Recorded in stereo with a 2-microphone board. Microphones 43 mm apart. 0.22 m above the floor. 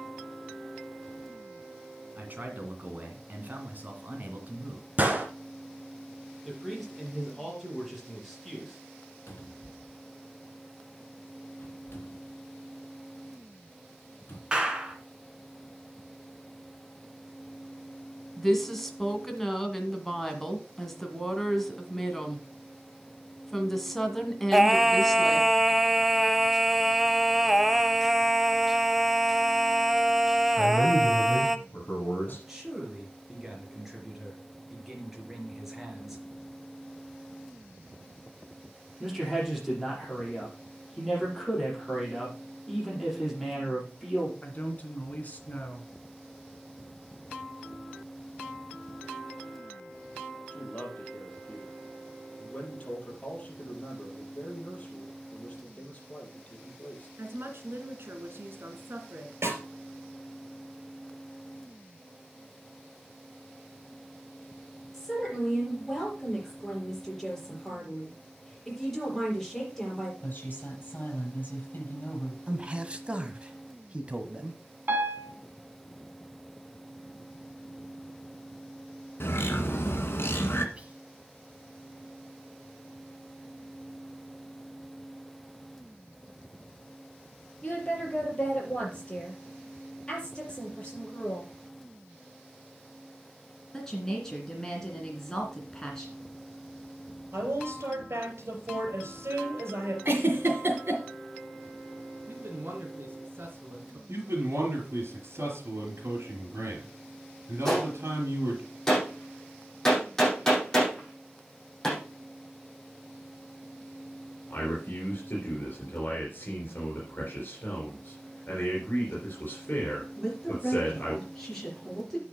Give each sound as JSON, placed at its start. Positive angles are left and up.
{"t": 2.1, "sound": "a man speaking", "side_deg": -45, "distance_m": 2.5}
{"t": 5.0, "sound": "a gunshot", "side_deg": -35, "distance_m": 2.0}
{"t": 6.5, "sound": "a man speaking", "side_deg": 5, "distance_m": 5.5}
{"t": 9.3, "sound": "a cupboard door", "side_deg": 50, "distance_m": 2.5}
{"t": 14.5, "sound": "a clap", "side_deg": -20, "distance_m": 1.9}
{"t": 18.4, "sound": "a woman speaking", "side_deg": 5, "distance_m": 1.7}
{"t": 24.5, "sound": "singing", "side_deg": -5, "distance_m": 0.7}
{"t": 30.6, "sound": "a man speaking", "side_deg": 45, "distance_m": 5.5}
{"t": 32.3, "sound": "a man speaking", "side_deg": -5, "distance_m": 4.0}
{"t": 39.0, "sound": "a man speaking", "side_deg": 0, "distance_m": 6.0}
{"t": 44.4, "sound": "a man speaking", "side_deg": 35, "distance_m": 2.5}
{"t": 50.5, "sound": "a man speaking", "side_deg": 30, "distance_m": 5.0}
{"t": 57.2, "sound": "a woman speaking", "side_deg": -60, "distance_m": 2.5}
{"t": 59.4, "sound": "a snare drum", "side_deg": -70, "distance_m": 4.0}
{"t": 64.9, "sound": "a woman speaking", "side_deg": 10, "distance_m": 6.5}
{"t": 70.2, "sound": "a woman speaking", "side_deg": 40, "distance_m": 6.5}
{"t": 72.5, "sound": "a man speaking", "side_deg": -25, "distance_m": 1.1}
{"t": 74.9, "sound": "a piano", "side_deg": -50, "distance_m": 1.5}
{"t": 79.2, "sound": "a bird", "side_deg": 60, "distance_m": 1.7}
{"t": 80.8, "sound": "whispering", "side_deg": -30, "distance_m": 1.6}
{"t": 87.6, "sound": "a woman speaking", "side_deg": 25, "distance_m": 5.0}
{"t": 93.7, "sound": "a woman speaking", "side_deg": 15, "distance_m": 2.0}
{"t": 97.3, "sound": "a woman speaking", "side_deg": -70, "distance_m": 4.0}
{"t": 100.0, "sound": "a giggle", "side_deg": -60, "distance_m": 3.5}
{"t": 102.3, "sound": "a man speaking", "side_deg": -55, "distance_m": 2.5}
{"t": 104.1, "sound": "a man speaking", "side_deg": -70, "distance_m": 4.0}
{"t": 107.7, "sound": "a gunshot", "side_deg": 10, "distance_m": 5.0}
{"t": 114.5, "sound": "a man speaking", "side_deg": 50, "distance_m": 4.0}
{"t": 120.2, "sound": "a woman speaking", "side_deg": 10, "distance_m": 4.5}